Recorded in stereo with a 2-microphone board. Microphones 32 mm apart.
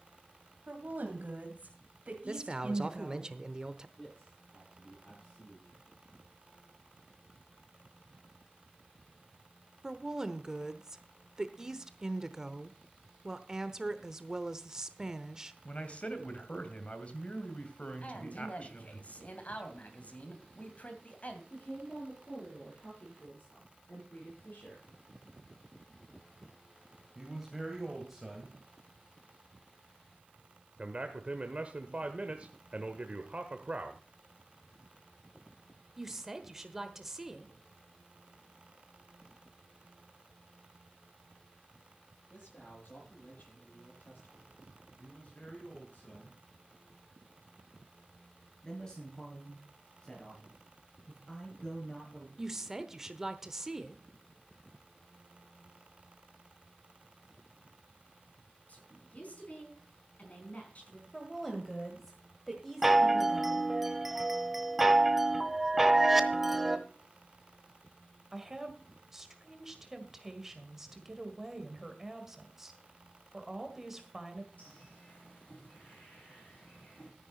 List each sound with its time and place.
0.7 s a woman speaking: 65° right (ahead or behind), 2.5 m; by 3.3 s 30° right (ahead or behind), 2.5 m
2.3 s a man speaking: 20° right (ahead or behind), 0.8 m
4.0 s a man speaking: 40° left (ahead or behind), 7.5 m
9.8 s a woman speaking: 15° right (ahead or behind), 0.8 m
15.7 s a man speaking: 40° left (ahead or behind), 1.9 m
18.0 s a man speaking: 50° left (ahead or behind), 2 m
21.5 s a woman speaking: 75° left (ahead or behind), 6.5 m
27.1 s a man speaking: 5° right (ahead or behind), 2.5 m
30.8 s a man speaking: 35° right (ahead or behind), 1.0 m
36.0 s a woman speaking: 10° right (ahead or behind), 1.1 m
42.3 s a man speaking: 65° left (ahead or behind), 9.5 m
45.0 s a man speaking: 50° left (ahead or behind), 6 m
48.6 s a man speaking: 25° left (ahead or behind), 7 m
52.4 s a woman speaking: 10° right (ahead or behind), 1.0 m
58.7 s a woman speaking: 50° left (ahead or behind), 4.5 m
61.1 s a woman speaking: 5° left (ahead or behind), 1.6 m
62.8 s a chime: 5° right (ahead or behind), 0.9 m
68.3 s a woman speaking: 10° right (ahead or behind), 1.9 m
74.6 s a bird: 60° left (ahead or behind), 8.5 m